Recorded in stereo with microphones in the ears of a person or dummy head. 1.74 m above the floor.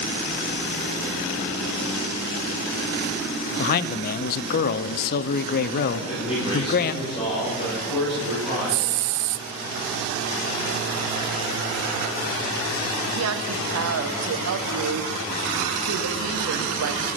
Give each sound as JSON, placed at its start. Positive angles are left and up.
{"t": 3.6, "sound": "a man speaking", "side_deg": 45, "distance_m": 0.7}
{"t": 5.9, "sound": "a man speaking", "side_deg": 30, "distance_m": 7.5}
{"t": 8.7, "sound": "a hiss", "side_deg": -65, "distance_m": 0.7}
{"t": 13.2, "sound": "a woman speaking", "side_deg": -80, "distance_m": 1.3}